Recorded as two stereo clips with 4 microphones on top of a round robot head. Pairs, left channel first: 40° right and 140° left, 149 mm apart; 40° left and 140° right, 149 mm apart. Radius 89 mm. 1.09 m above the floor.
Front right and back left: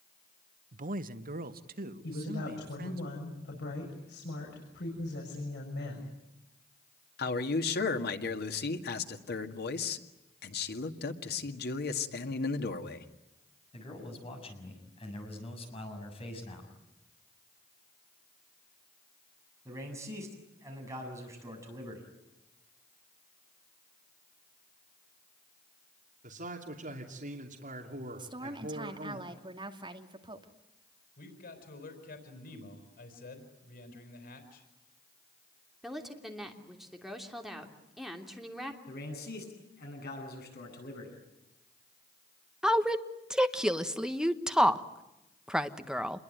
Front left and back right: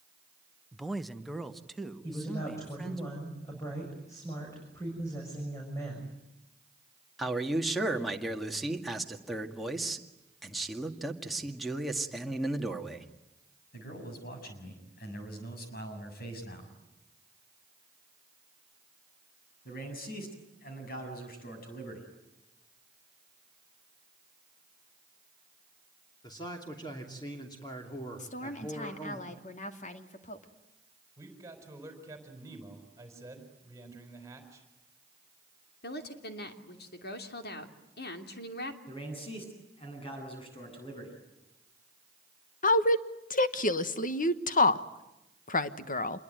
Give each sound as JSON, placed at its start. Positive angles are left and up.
{"t": 0.7, "sound": "a man speaking", "azimuth_deg": 130, "distance_m": 1.1}
{"t": 2.0, "sound": "a woman speaking", "azimuth_deg": -30, "distance_m": 7.0}
{"t": 7.2, "sound": "a man speaking", "azimuth_deg": -50, "distance_m": 2.0}
{"t": 13.7, "sound": "a man speaking", "azimuth_deg": 15, "distance_m": 6.5}
{"t": 19.6, "sound": "a man speaking", "azimuth_deg": 70, "distance_m": 7.5}
{"t": 26.2, "sound": "a man speaking", "azimuth_deg": 105, "distance_m": 3.0}
{"t": 28.2, "sound": "a woman speaking", "azimuth_deg": 80, "distance_m": 2.5}
{"t": 31.2, "sound": "a man speaking", "azimuth_deg": -70, "distance_m": 4.5}
{"t": 35.8, "sound": "a woman speaking", "azimuth_deg": 50, "distance_m": 3.0}
{"t": 38.9, "sound": "a man speaking", "azimuth_deg": -15, "distance_m": 9.5}
{"t": 42.6, "sound": "a woman speaking", "azimuth_deg": 55, "distance_m": 1.4}